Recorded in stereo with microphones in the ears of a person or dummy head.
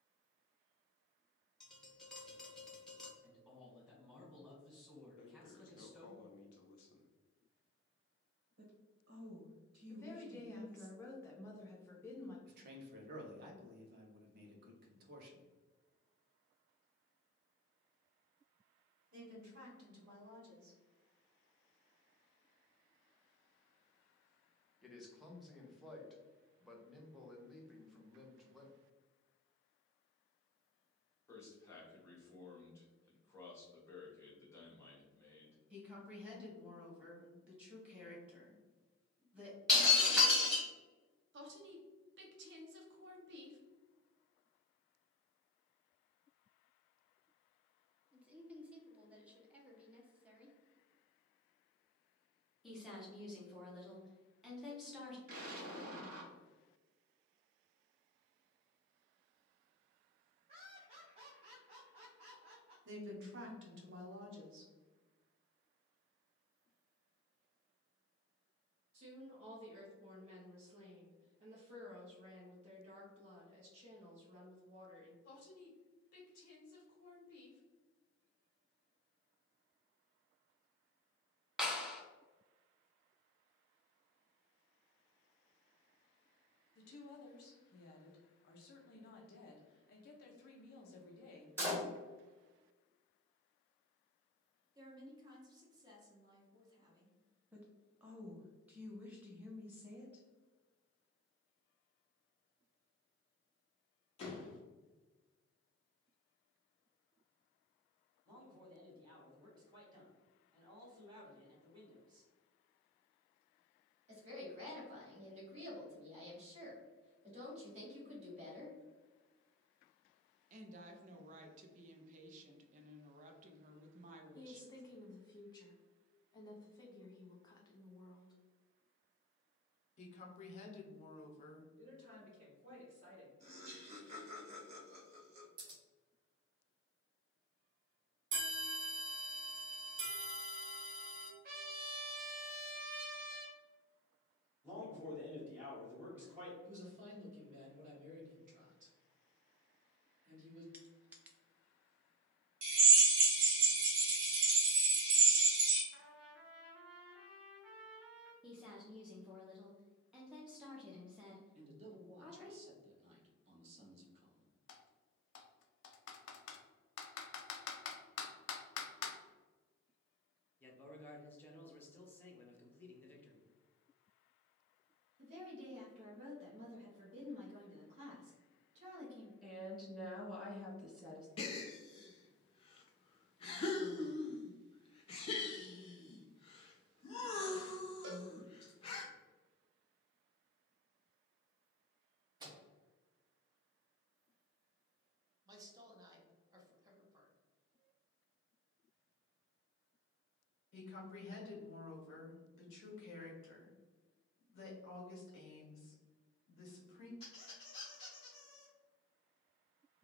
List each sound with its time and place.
1.6 s tapping: 5° left (ahead or behind), 1.1 m
3.2 s a man speaking: 5° right (ahead or behind), 1.8 m
5.2 s a man speaking: 55° left (ahead or behind), 0.6 m
8.6 s a woman speaking: 65° right (ahead or behind), 1.1 m
9.9 s a woman speaking: 15° left (ahead or behind), 0.9 m
12.5 s a man speaking: 55° right (ahead or behind), 0.8 m
19.1 s a woman speaking: 60° right (ahead or behind), 1.7 m
24.8 s a man speaking: centre (ahead or behind), 0.7 m
31.3 s a man speaking: 15° left (ahead or behind), 1.2 m
35.7 s a woman speaking: 10° right (ahead or behind), 1.8 m
39.7 s breaking glass: 5° left (ahead or behind), 1.7 m
41.3 s a woman speaking: 70° right (ahead or behind), 0.9 m
48.1 s a woman speaking: 10° right (ahead or behind), 0.8 m
52.6 s a woman speaking: centre (ahead or behind), 1.2 m
55.3 s an explosion: 55° right (ahead or behind), 0.9 m
60.5 s laughter: 40° right (ahead or behind), 0.7 m
62.9 s a woman speaking: 75° right (ahead or behind), 0.9 m
68.9 s a woman speaking: 45° right (ahead or behind), 1.0 m
75.2 s a woman speaking: 60° left (ahead or behind), 1.3 m
81.6 s a clap: 5° right (ahead or behind), 0.6 m
86.8 s a woman speaking: 65° left (ahead or behind), 0.8 m
91.6 s a door slam: 15° right (ahead or behind), 1.7 m
94.8 s a woman speaking: 25° right (ahead or behind), 1.3 m
97.5 s a woman speaking: 10° right (ahead or behind), 0.6 m
104.2 s a door slam: 40° left (ahead or behind), 1.1 m
108.2 s a man speaking: 25° right (ahead or behind), 1.7 m
114.1 s a woman speaking: 40° right (ahead or behind), 1.8 m
120.5 s a woman speaking: 45° right (ahead or behind), 0.6 m
124.3 s a woman speaking: 25° left (ahead or behind), 0.8 m
130.0 s a woman speaking: 45° left (ahead or behind), 0.8 m
131.8 s a woman speaking: 50° right (ahead or behind), 1.7 m
133.4 s laughter: 45° right (ahead or behind), 1.6 m
135.6 s scissors: 25° right (ahead or behind), 0.6 m
138.3 s a bell: 70° right (ahead or behind), 1.3 m
141.4 s a trumpet: 55° right (ahead or behind), 1.7 m
144.6 s a man speaking: 10° right (ahead or behind), 1.5 m
146.7 s a man speaking: 50° right (ahead or behind), 1.5 m
150.7 s crushing: 10° right (ahead or behind), 0.5 m
152.6 s a drill: 70° right (ahead or behind), 1.6 m
155.9 s a trumpet: centre (ahead or behind), 1.2 m
158.4 s a woman speaking: 5° right (ahead or behind), 0.6 m
161.6 s a man speaking: 40° right (ahead or behind), 1.1 m
164.7 s typing on a keyboard: 85° left, 0.6 m
170.6 s a man speaking: 15° left (ahead or behind), 0.8 m
175.2 s a woman speaking: 40° right (ahead or behind), 1.0 m
179.4 s a woman speaking: 5° right (ahead or behind), 1.9 m
181.4 s a gasp: 35° left (ahead or behind), 0.5 m
188.0 s a cowbell: 75° right (ahead or behind), 0.7 m
192.4 s a microwave: 25° right (ahead or behind), 0.6 m
195.4 s a man speaking: 25° right (ahead or behind), 0.9 m
200.7 s a woman speaking: 50° left (ahead or behind), 1.5 m
207.2 s a squeak: 40° left (ahead or behind), 1.3 m